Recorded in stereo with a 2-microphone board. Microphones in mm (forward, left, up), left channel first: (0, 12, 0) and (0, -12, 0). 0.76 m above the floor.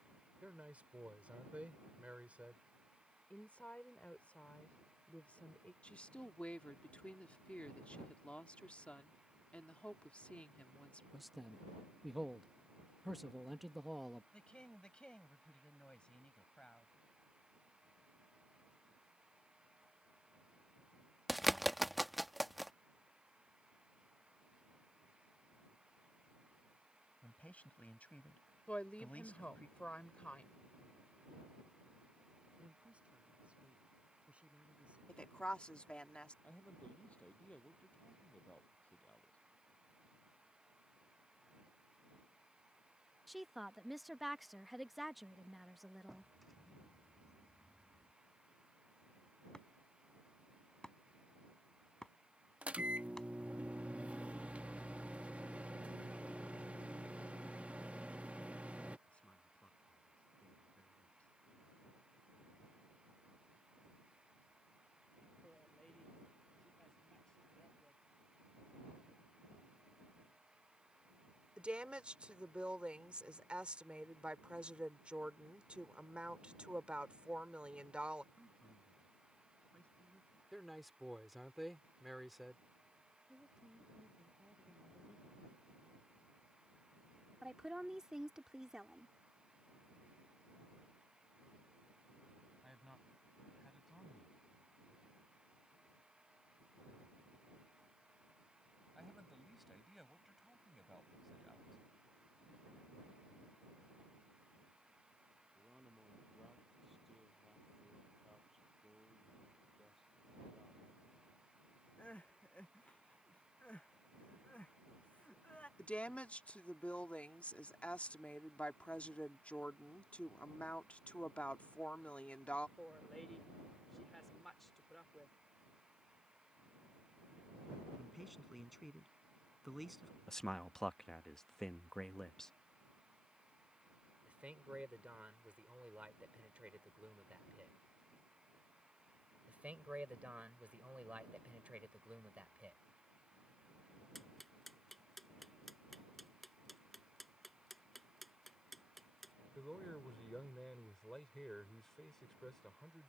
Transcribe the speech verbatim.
They're nice boys, aren't they? Mary said. Inside and outside lived some itchy... She still wavered between the fear that she had lost her son and the hope of seeing him once more. Just then, behold, Percival entered the hall. Of... The king, the king, repeated a noisy and eager crowd. Impatiently entreated. So I leave him home, for I'm kind. If it crosses Van Ness. I haven't the least idea what you're talking about, said Alice. She thought that Mister Baxter had exaggerated matters a little. The damage to the buildings is estimated by President Jordan to amount to about four million dollars. They're nice boys, aren't they? Mary said. But I put on these things to please Ellen. I have not had it on me. I haven't the least idea what you're talking about, said Alice. Geronimo dropped still half full cups of gold and dust. The damage to the buildings is estimated by President Jordan to amount to about four million dollars. Poor lady, she has much to put up with. Impatiently entreated, the least of... A smile plucked at his thin, gray lips. The faint gray of the dawn was the only light that penetrated the gloom of that pit. The faint gray of the dawn was the only light that penetrated the gloom of that pit. The lawyer was a young man with light hair whose face expressed a hundred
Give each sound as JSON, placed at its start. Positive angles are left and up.
{"t": 0.4, "sound": "a man speaking", "side_deg": -75}
{"t": 3.3, "sound": "a woman speaking", "side_deg": 75}
{"t": 5.8, "sound": "a woman speaking", "side_deg": 60}
{"t": 11.1, "sound": "a man speaking", "side_deg": 0}
{"t": 14.3, "sound": "a woman speaking", "side_deg": 40}
{"t": 21.3, "sound": "a bird", "side_deg": -5}
{"t": 27.2, "sound": "a man speaking", "side_deg": 80}
{"t": 28.7, "sound": "a woman speaking", "side_deg": 60}
{"t": 32.6, "sound": "a man speaking", "side_deg": -60}
{"t": 35.1, "sound": "a woman speaking", "side_deg": 50}
{"t": 36.4, "sound": "a man speaking", "side_deg": 65}
{"t": 43.3, "sound": "a woman speaking", "side_deg": 0}
{"t": 46.1, "sound": "a drawer", "side_deg": 0}
{"t": 49.5, "sound": "chopping", "side_deg": 30}
{"t": 52.6, "sound": "a microwave", "side_deg": -65}
{"t": 59.1, "sound": "a man speaking", "side_deg": 55}
{"t": 65.4, "sound": "a woman speaking", "side_deg": 30}
{"t": 71.6, "sound": "a woman speaking", "side_deg": -50}
{"t": 78.3, "sound": "a man speaking", "side_deg": 60}
{"t": 80.5, "sound": "a man speaking", "side_deg": 0}
{"t": 83.3, "sound": "a woman speaking", "side_deg": -20}
{"t": 87.4, "sound": "a woman speaking", "side_deg": -30}
{"t": 92.6, "sound": "a man speaking", "side_deg": -10}
{"t": 99.0, "sound": "a man speaking", "side_deg": -5}
{"t": 105.5, "sound": "a man speaking", "side_deg": -5}
{"t": 112.0, "sound": "crying", "side_deg": 60}
{"t": 115.8, "sound": "a woman speaking", "side_deg": 65}
{"t": 122.8, "sound": "a woman speaking", "side_deg": 5}
{"t": 128.0, "sound": "a man speaking", "side_deg": -5}
{"t": 130.3, "sound": "a man speaking", "side_deg": 20}
{"t": 134.2, "sound": "a man speaking", "side_deg": -70}
{"t": 139.5, "sound": "a man speaking", "side_deg": -80}
{"t": 144.2, "sound": "ticking", "side_deg": 5}
{"t": 149.6, "sound": "a man speaking", "side_deg": 15}